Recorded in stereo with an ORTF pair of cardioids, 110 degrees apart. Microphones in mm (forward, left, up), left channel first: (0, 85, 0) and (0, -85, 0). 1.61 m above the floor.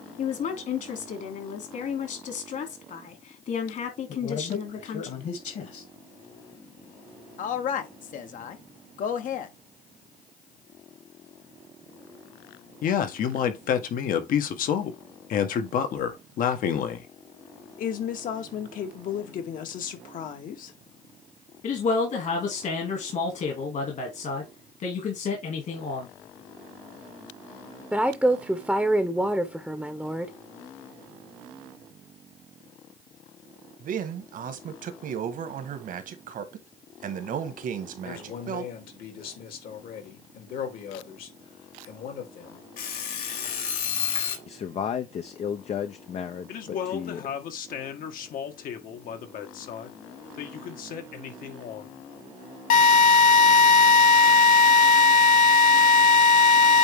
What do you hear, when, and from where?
0.2 s a woman speaking: 55° left, 2.5 m
4.1 s a man speaking: 55° left, 2.5 m
7.4 s a man speaking: 55° left, 1.3 m
12.8 s a man speaking: 60° left, 1.5 m
17.8 s a woman speaking: 60° left, 1.9 m
21.6 s a man speaking: 50° left, 2.5 m
27.9 s a woman speaking: 5° right, 1.0 m
33.8 s a man speaking: 60° right, 1.5 m
38.0 s a man speaking: 65° left, 3 m
42.8 s an alarm clock: 65° left, 3.5 m
44.5 s a man speaking: 45° left, 0.8 m
46.5 s a man speaking: 60° left, 1.8 m
52.7 s a drill: 60° left, 2.5 m